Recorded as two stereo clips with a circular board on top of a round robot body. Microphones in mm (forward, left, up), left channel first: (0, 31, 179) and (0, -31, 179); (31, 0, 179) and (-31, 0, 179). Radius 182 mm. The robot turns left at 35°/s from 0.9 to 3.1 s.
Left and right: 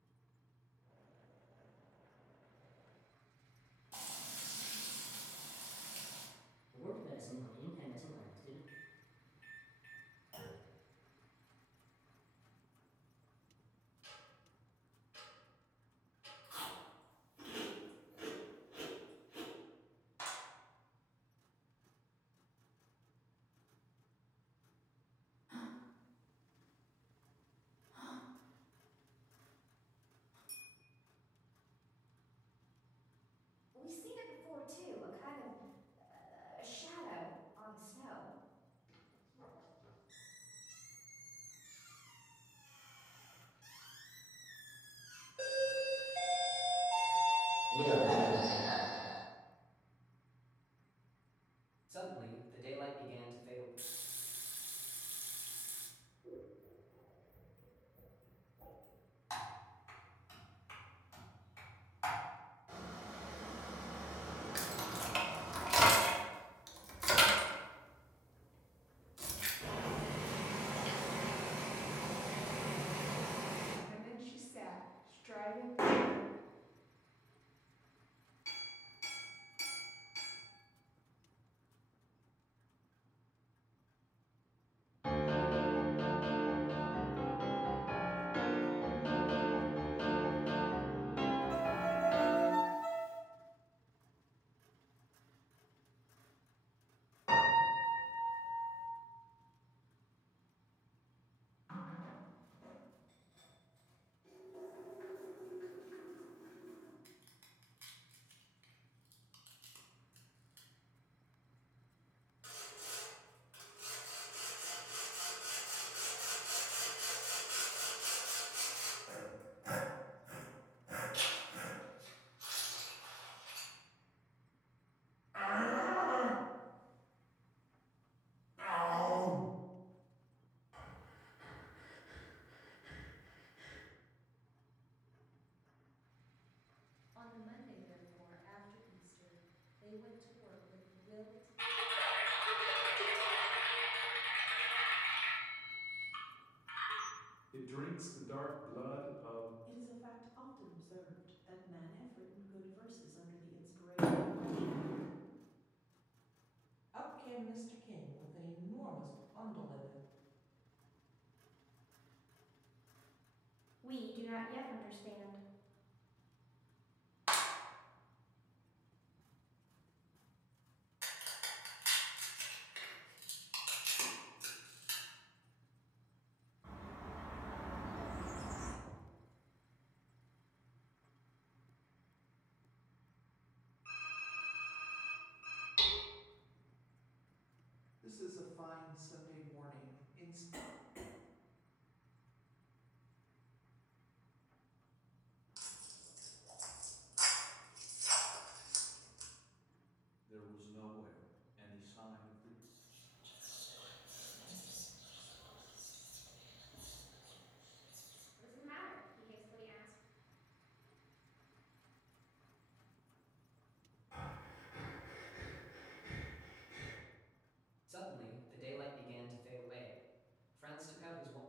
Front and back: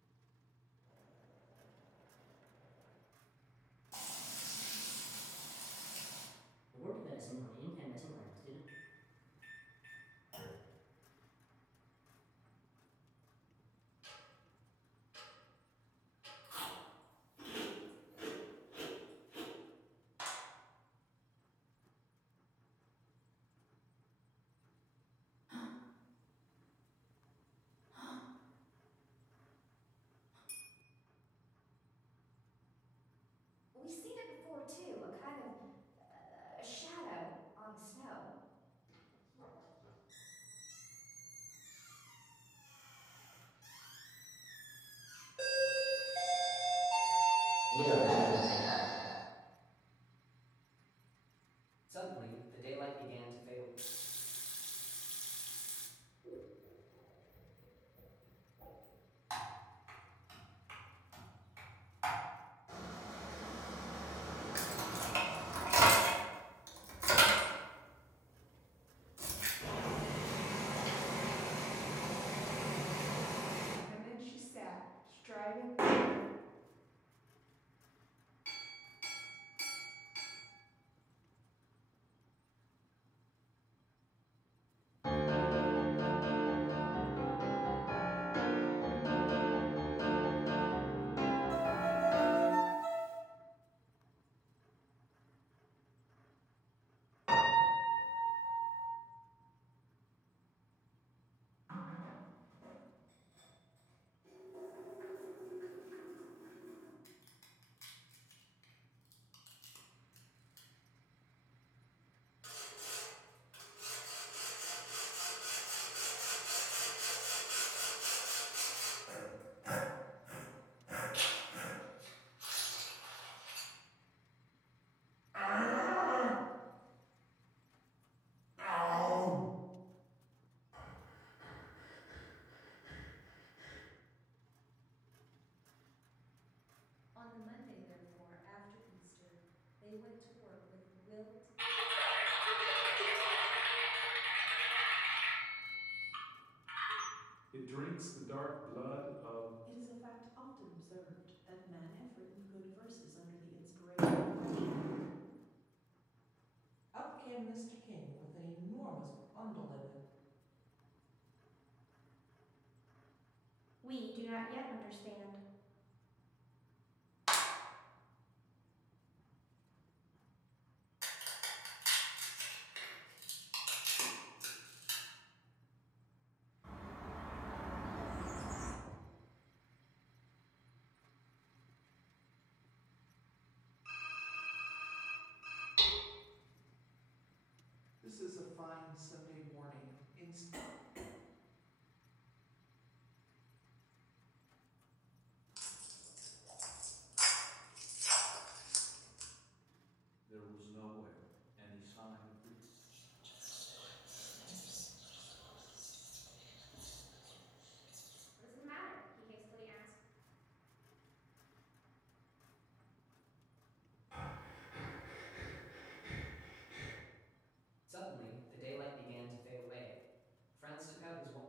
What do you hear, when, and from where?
3.9 s frying: 35° right, 0.9 m
6.7 s a man speaking: 105° left, 1.3 m
8.7 s a microwave: 40° left, 0.9 m
10.3 s a clunk: 135° left, 1.9 m
14.0 s ticking: 130° right, 1.5 m
16.4 s chewing: 45° right, 1.6 m
20.2 s a clap: 125° left, 1.6 m
25.5 s a gasp: 115° left, 1.8 m
30.5 s a bell: 70° left, 1.0 m
33.7 s a woman speaking: 80° left, 1.6 m
38.9 s a squeak: 10° left, 0.7 m
45.4 s a doorbell: 125° right, 1.6 m
51.9 s a man speaking: 35° right, 1.6 m
53.8 s a running tap: 65° right, 0.5 m
56.0 s scissors: 70° right, 1.7 m
59.3 s typing on a keyboard: 135° left, 0.9 m
62.7 s a squeak: 30° right, 1.1 m
64.5 s keys jangling: 175° right, 0.8 m
69.6 s boiling: 25° right, 0.6 m
73.9 s a woman speaking: 40° left, 1.2 m
75.8 s hammering: 130° left, 0.6 m
78.5 s a clink: 65° left, 1.6 m
85.0 s a piano: 20° left, 0.5 m
91.5 s a violin: 155° right, 0.8 m
97.3 s a piano: 105° left, 1.0 m
101.7 s a running tap: 160° left, 1.0 m
107.0 s a crack: 35° right, 0.6 m
112.4 s sawing: 60° right, 1.7 m
119.1 s sawing: 100° right, 0.8 m
121.1 s a zipper: 115° right, 0.7 m
125.3 s a shout: 115° left, 1.3 m
130.7 s breathing: 5° left, 0.6 m
137.2 s a woman speaking: 40° right, 0.9 m
141.6 s typing on a keyboard: 125° left, 0.7 m
147.5 s a man speaking: 125° left, 1.2 m
149.7 s a woman speaking: 130° left, 1.7 m
154.0 s a sliding door: 150° left, 0.5 m
156.9 s a woman speaking: 20° left, 1.2 m
163.8 s a woman speaking: 120° left, 0.9 m
167.3 s a clap: 90° right, 0.8 m
171.0 s a crack: 140° right, 0.8 m
176.6 s a bird: 80° right, 1.3 m
178.8 s knocking: 45° right, 0.6 m
183.8 s typing on a keyboard: 85° left, 1.3 m
185.8 s hammering: 130° left, 0.5 m
188.0 s a woman speaking: 105° left, 1.8 m
190.5 s a cough: 60° left, 1.9 m
195.6 s tearing paper: 85° right, 0.5 m
200.3 s a man speaking: 175° right, 1.6 m
202.6 s whispering: 110° right, 0.9 m
208.4 s a woman speaking: 135° right, 1.1 m
214.1 s breathing: 105° left, 1.2 m
217.9 s a man speaking: 20° right, 1.2 m